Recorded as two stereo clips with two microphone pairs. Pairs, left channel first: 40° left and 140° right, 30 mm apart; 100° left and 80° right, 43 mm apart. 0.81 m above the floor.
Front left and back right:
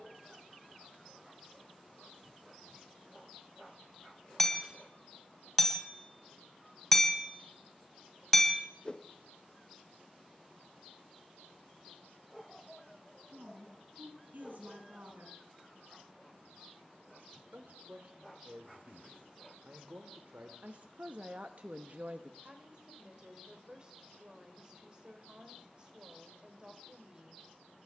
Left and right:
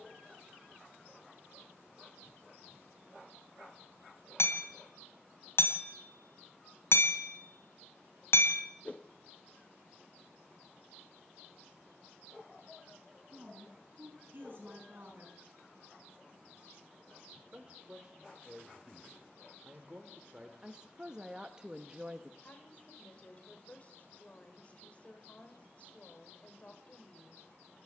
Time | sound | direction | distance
4.4 | hammering | 120° left | 2.5 m
8.8 | a whoosh | 60° left | 0.8 m
13.3 | a woman speaking | 125° right | 7.5 m
17.5 | a man speaking | 150° right | 2.5 m
20.6 | a woman speaking | 145° right | 1.2 m
22.4 | a woman speaking | 160° left | 4 m